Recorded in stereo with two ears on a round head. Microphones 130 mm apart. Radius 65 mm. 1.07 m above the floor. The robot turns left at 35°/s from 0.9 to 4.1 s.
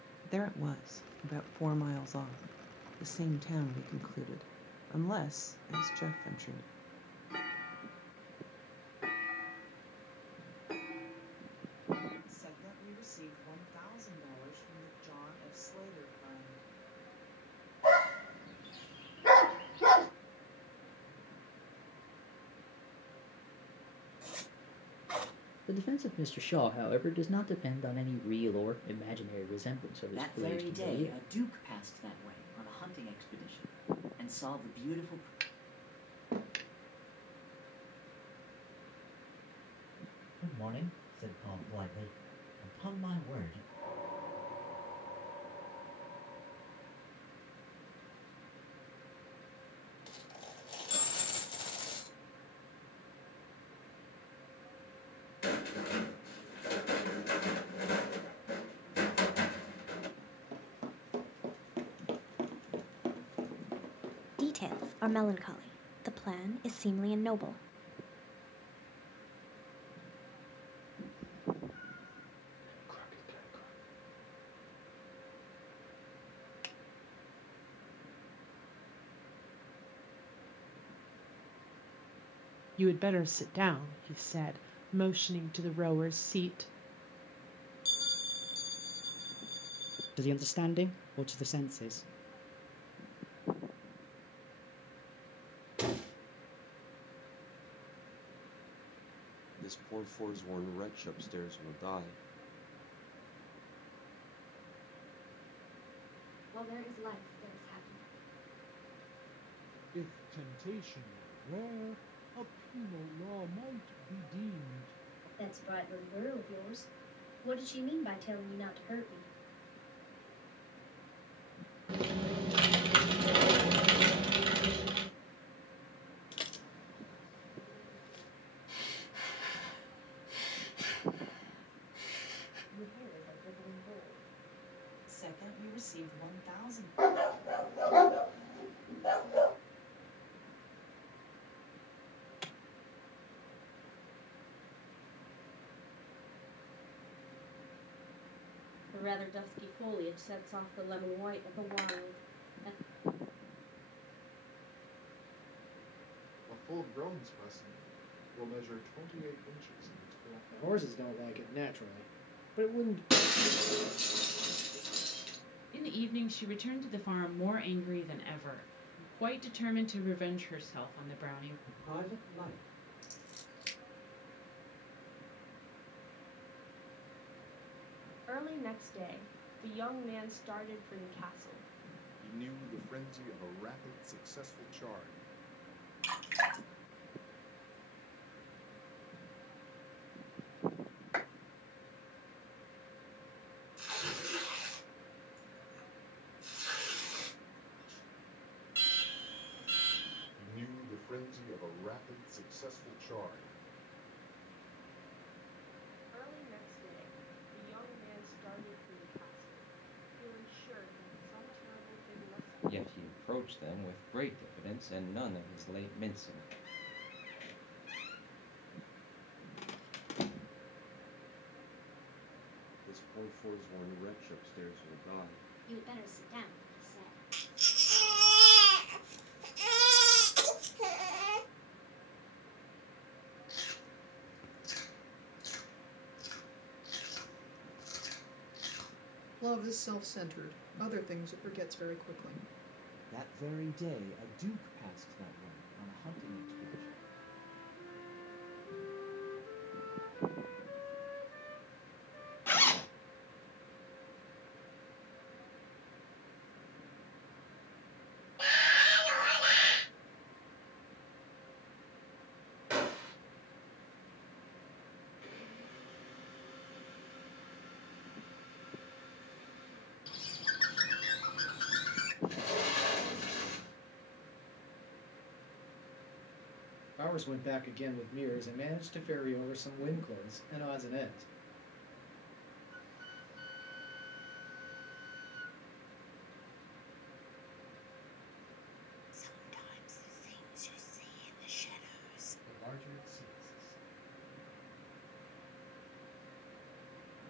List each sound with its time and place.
0.2 s a woman speaking: 5° left (ahead or behind), 0.6 m; by 6.7 s 25° left (ahead or behind), 0.6 m
5.7 s a clunk: 5° left (ahead or behind), 4 m
12.3 s a woman speaking: 20° left (ahead or behind), 4.5 m
17.8 s a dog barking: 30° left (ahead or behind), 5.5 m
24.2 s a zipper: 5° right (ahead or behind), 3 m
25.7 s a man speaking: 45° left (ahead or behind), 0.7 m
30.1 s a man speaking: 15° left (ahead or behind), 2.5 m
35.4 s tapping: 65° right (ahead or behind), 0.9 m
40.4 s a man speaking: 40° left (ahead or behind), 7 m
43.7 s a whoosh: 40° left (ahead or behind), 2 m
50.1 s a dropped coin: 35° left (ahead or behind), 1.3 m
55.4 s a rattle: 75° left (ahead or behind), 2 m
60.2 s running footsteps: 45° right (ahead or behind), 2.5 m; by 65.3 s centre (ahead or behind), 3 m
64.4 s a woman speaking: 5° right (ahead or behind), 0.6 m
71.0 s a cat meowing: 20° left (ahead or behind), 5 m
72.6 s whispering: 25° left (ahead or behind), 5 m
76.6 s a finger snap: 15° left (ahead or behind), 0.6 m
82.8 s a woman speaking: 15° right (ahead or behind), 0.5 m
87.8 s a bell: 25° left (ahead or behind), 1.3 m
90.2 s a man speaking: 40° left (ahead or behind), 0.5 m
95.8 s a door slam: 10° right (ahead or behind), 2.5 m
99.6 s a man speaking: 30° left (ahead or behind), 0.7 m
106.5 s a woman speaking: 20° left (ahead or behind), 5 m
109.9 s a man speaking: 40° right (ahead or behind), 0.7 m
115.4 s a woman speaking: 45° left (ahead or behind), 4 m
121.9 s typing on a keyboard: 35° right (ahead or behind), 1.4 m
126.3 s dishes clattering: 35° left (ahead or behind), 0.8 m
128.7 s breathing: 30° left (ahead or behind), 3.5 m
132.7 s a woman speaking: 25° left (ahead or behind), 6 m
135.1 s a woman speaking: 45° left (ahead or behind), 4.5 m
137.0 s a dog barking: 25° left (ahead or behind), 2.0 m
142.4 s a clap: centre (ahead or behind), 2.5 m
148.9 s a woman speaking: 40° right (ahead or behind), 2.5 m
151.7 s cutlery clinking: 15° right (ahead or behind), 1.0 m
156.5 s a man speaking: 5° right (ahead or behind), 3.5 m
160.5 s a man speaking: 50° left (ahead or behind), 1.5 m
163.1 s breaking glass: centre (ahead or behind), 5.5 m
165.7 s a woman speaking: 60° left (ahead or behind), 1.4 m
171.7 s a man speaking: 45° left (ahead or behind), 4 m
173.0 s scissors: 10° left (ahead or behind), 6.5 m
178.3 s a woman speaking: 10° right (ahead or behind), 2.5 m
182.2 s a man speaking: 5° right (ahead or behind), 1.0 m
186.0 s dripping: 15° right (ahead or behind), 2 m
191.1 s a clap: 15° left (ahead or behind), 5.5 m
193.8 s tearing paper: 5° right (ahead or behind), 4.5 m
198.8 s an alarm: 20° right (ahead or behind), 2.5 m
200.4 s a man speaking: 5° left (ahead or behind), 5 m
206.1 s a woman speaking: 10° right (ahead or behind), 2.5 m
212.7 s a man speaking: 50° left (ahead or behind), 1.7 m
216.5 s a squeak: 50° left (ahead or behind), 0.5 m
222.9 s a man speaking: 75° left (ahead or behind), 1.1 m
225.7 s a woman speaking: 10° left (ahead or behind), 3 m
227.3 s a baby crying: 45° right (ahead or behind), 1.6 m
233.5 s chewing: 25° left (ahead or behind), 1.0 m
239.4 s a woman speaking: 65° right (ahead or behind), 1.6 m
243.1 s a man speaking: 25° right (ahead or behind), 0.7 m
246.2 s a flute: 15° left (ahead or behind), 3 m
252.5 s a zipper: 15° left (ahead or behind), 0.7 m
258.4 s a shout: 10° left (ahead or behind), 6 m
262.7 s a gunshot: 10° right (ahead or behind), 3.5 m
265.2 s a blender: 45° left (ahead or behind), 5 m
270.1 s a bird: 35° left (ahead or behind), 0.8 m
272.2 s a sliding door: 50° left (ahead or behind), 3.5 m
277.0 s a man speaking: 50° left (ahead or behind), 2 m
282.7 s a flute: 30° right (ahead or behind), 2.5 m
289.1 s whispering: 50° left (ahead or behind), 0.7 m
292.5 s a man speaking: 45° left (ahead or behind), 4.5 m